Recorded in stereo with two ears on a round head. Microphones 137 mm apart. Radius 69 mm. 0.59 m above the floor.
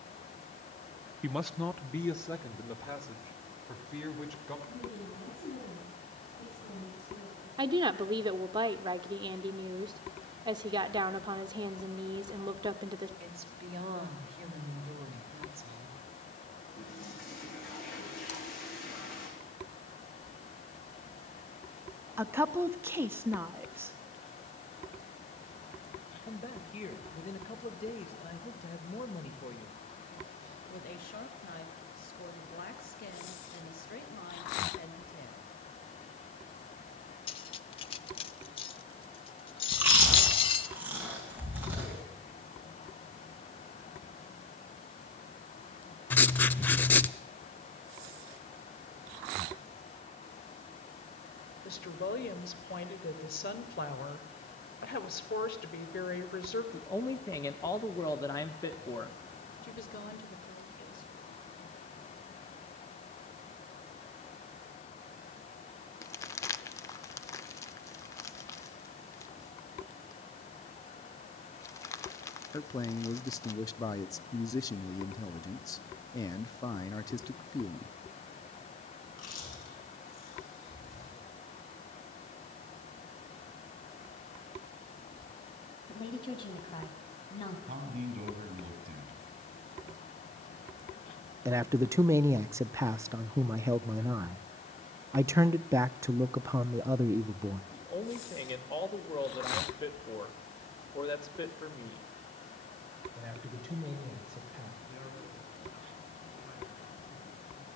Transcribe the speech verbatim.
He must not be a second in the passage, for fear which God... I do not believe it will bite, Raggedy Andy mused, as he got down upon his hands and knees and looked up into the... It's beyond human endurance, that's all. A couple of case knives. Come back here. Within a couple of days, I hope to have more money for you. With a sharp knife, score the black skin in a straight line from head to tail. Mister Williams pointed at the sunflower. I was forced to be very reserved. The only thing in all the world that I'm fit for. She was gone to the furnace. Her playing was distinguished by its musicianly intelligence and fine artistic feeling. Lady Georgina cried, "No." Tom leaned over and looked in. And after the two maniacs had passed on whom I held mine eye, I turned it back to look upon the other evil boy. The only thing in all the world that I am fit for, or that's fit for me. And after the two maniacs had passed,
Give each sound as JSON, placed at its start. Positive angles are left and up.
{"t": 1.2, "sound": "a man speaking", "side_deg": -10, "distance_m": 0.6}
{"t": 4.7, "sound": "a woman speaking", "side_deg": 80, "distance_m": 8.0}
{"t": 7.6, "sound": "a woman speaking", "side_deg": -30, "distance_m": 1.1}
{"t": 13.2, "sound": "a woman speaking", "side_deg": -40, "distance_m": 2.5}
{"t": 16.8, "sound": "a toilet flushing", "side_deg": 65, "distance_m": 8.0}
{"t": 18.3, "sound": "a splash", "side_deg": 50, "distance_m": 5.5}
{"t": 22.2, "sound": "a woman speaking", "side_deg": -15, "distance_m": 1.1}
{"t": 26.2, "sound": "a man speaking", "side_deg": 45, "distance_m": 2.0}
{"t": 30.7, "sound": "a woman speaking", "side_deg": 65, "distance_m": 2.5}
{"t": 37.3, "sound": "cutlery clinking", "side_deg": 35, "distance_m": 0.9}
{"t": 39.7, "sound": "chewing", "side_deg": -10, "distance_m": 6.0}
{"t": 46.1, "sound": "writing", "side_deg": 10, "distance_m": 0.6}
{"t": 51.6, "sound": "a woman speaking", "side_deg": 70, "distance_m": 2.5}
{"t": 56.7, "sound": "a man speaking", "side_deg": 20, "distance_m": 1.1}
{"t": 59.6, "sound": "a woman speaking", "side_deg": 65, "distance_m": 2.0}
{"t": 66.0, "sound": "crumpling", "side_deg": 20, "distance_m": 1.0}
{"t": 72.5, "sound": "a man speaking", "side_deg": 25, "distance_m": 0.6}
{"t": 79.1, "sound": "chewing", "side_deg": 65, "distance_m": 7.5}
{"t": 85.9, "sound": "a woman speaking", "side_deg": 30, "distance_m": 4.0}
{"t": 87.7, "sound": "a man speaking", "side_deg": -45, "distance_m": 5.5}
{"t": 91.5, "sound": "a man speaking", "side_deg": -20, "distance_m": 0.6}
{"t": 97.7, "sound": "a man speaking", "side_deg": 30, "distance_m": 1.8}
{"t": 103.2, "sound": "a man speaking", "side_deg": -5, "distance_m": 3.5}
{"t": 104.9, "sound": "a man speaking", "side_deg": 80, "distance_m": 8.0}